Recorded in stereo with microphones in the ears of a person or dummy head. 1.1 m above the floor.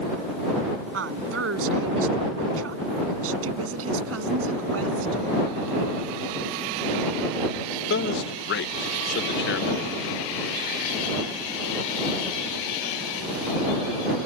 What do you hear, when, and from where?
0.9 s a woman speaking: 75° right (ahead or behind); by 5.2 s 90° right
7.9 s a man speaking: 60° left (ahead or behind)